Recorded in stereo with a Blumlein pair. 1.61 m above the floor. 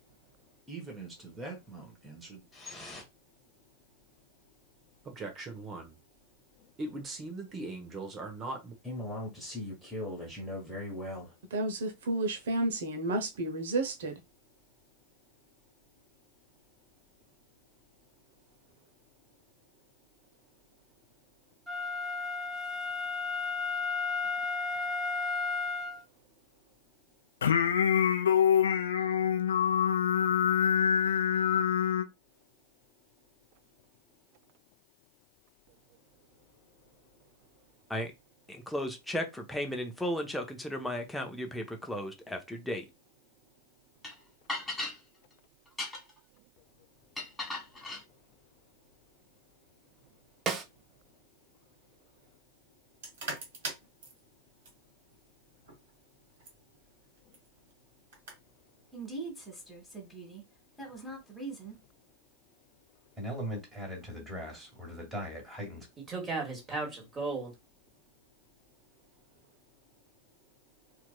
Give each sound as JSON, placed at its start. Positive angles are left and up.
{"t": 0.7, "sound": "a man speaking", "azimuth_deg": -10, "distance_m": 1.2}
{"t": 2.5, "sound": "dripping", "azimuth_deg": 10, "distance_m": 1.6}
{"t": 5.0, "sound": "a man speaking", "azimuth_deg": -25, "distance_m": 1.1}
{"t": 8.8, "sound": "a man speaking", "azimuth_deg": 5, "distance_m": 1.2}
{"t": 11.4, "sound": "a woman speaking", "azimuth_deg": -60, "distance_m": 0.9}
{"t": 21.7, "sound": "a flute", "azimuth_deg": -5, "distance_m": 1.5}
{"t": 27.4, "sound": "singing", "azimuth_deg": 65, "distance_m": 0.5}
{"t": 37.9, "sound": "a man speaking", "azimuth_deg": 0, "distance_m": 0.8}
{"t": 44.0, "sound": "dishes clattering", "azimuth_deg": 5, "distance_m": 2.0}
{"t": 50.5, "sound": "a snare drum", "azimuth_deg": -30, "distance_m": 0.7}
{"t": 53.0, "sound": "crushing", "azimuth_deg": -55, "distance_m": 2.0}
{"t": 58.9, "sound": "a woman speaking", "azimuth_deg": 0, "distance_m": 1.6}
{"t": 63.2, "sound": "a man speaking", "azimuth_deg": -15, "distance_m": 2.0}
{"t": 66.0, "sound": "a man speaking", "azimuth_deg": -20, "distance_m": 1.7}